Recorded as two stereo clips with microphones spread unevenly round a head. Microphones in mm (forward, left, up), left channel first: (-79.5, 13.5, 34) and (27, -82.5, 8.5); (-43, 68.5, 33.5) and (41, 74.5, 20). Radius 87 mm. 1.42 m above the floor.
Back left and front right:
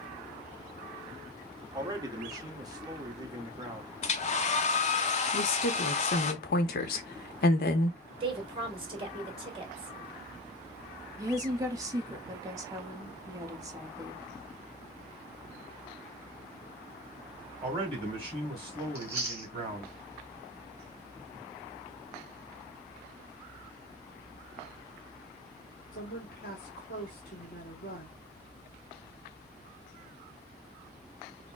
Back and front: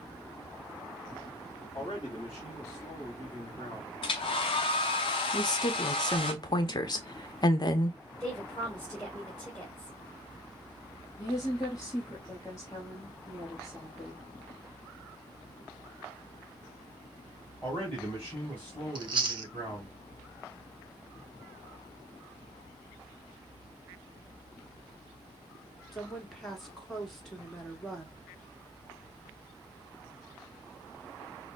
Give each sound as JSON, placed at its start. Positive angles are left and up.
{"t": 1.7, "sound": "a man speaking", "azimuth_deg": -105, "distance_m": 1.2}
{"t": 4.0, "sound": "a hair dryer", "azimuth_deg": 180, "distance_m": 0.7}
{"t": 5.3, "sound": "a woman speaking", "azimuth_deg": 150, "distance_m": 0.8}
{"t": 8.2, "sound": "a woman speaking", "azimuth_deg": -95, "distance_m": 1.9}
{"t": 11.2, "sound": "a woman speaking", "azimuth_deg": -110, "distance_m": 1.0}
{"t": 17.6, "sound": "a man speaking", "azimuth_deg": -95, "distance_m": 2.0}
{"t": 18.9, "sound": "chewing", "azimuth_deg": 35, "distance_m": 0.9}
{"t": 25.9, "sound": "a woman speaking", "azimuth_deg": 100, "distance_m": 1.5}